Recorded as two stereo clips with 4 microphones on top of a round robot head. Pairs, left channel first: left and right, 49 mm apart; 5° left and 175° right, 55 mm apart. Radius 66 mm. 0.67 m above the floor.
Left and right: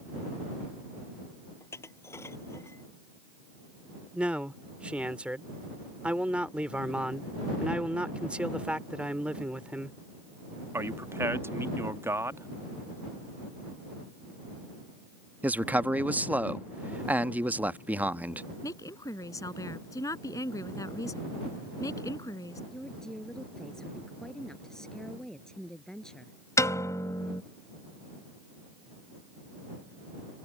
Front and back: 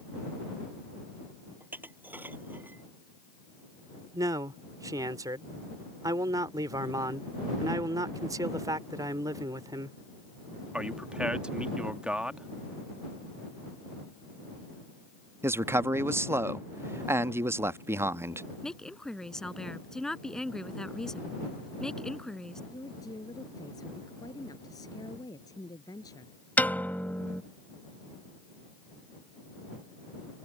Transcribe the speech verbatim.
No, she answered. I will not leave Armand, and I will not conceal the fact that I am living with him. Are you prepared to meet your God? His recovery was slow, and he was left behind. Make inquiries, Albert. Do not be angry without reason. Make inquiries. Your dear little face would be quite enough to scare away a timid adventure.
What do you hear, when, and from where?
1.6 s dishes clattering: 130° left
4.1 s a man speaking: 160° right
10.7 s a man speaking: 100° right
15.4 s a man speaking: 145° right
18.6 s a woman speaking: 90° left
22.7 s a woman speaking: 10° left
26.6 s a piano: 70° left